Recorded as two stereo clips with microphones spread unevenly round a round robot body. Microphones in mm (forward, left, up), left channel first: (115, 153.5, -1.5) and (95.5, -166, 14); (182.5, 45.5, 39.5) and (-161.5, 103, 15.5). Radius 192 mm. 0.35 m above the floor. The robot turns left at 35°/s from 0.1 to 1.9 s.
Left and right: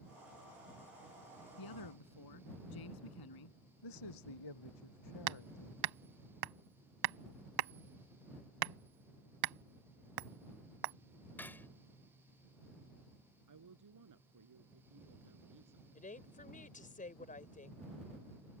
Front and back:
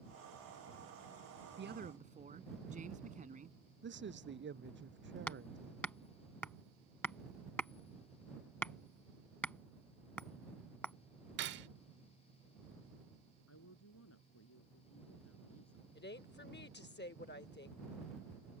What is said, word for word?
The other of the four, James McHenry. This is the image of charity. It ain't for me to say what I think.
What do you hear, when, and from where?
1.6 s a man speaking: 115° left; by 3.6 s 100° left
3.8 s a man speaking: 110° left
5.3 s hammering: 95° right
11.4 s cutlery clinking: 165° left
13.5 s a woman speaking: 65° right
15.9 s a woman speaking: 40° left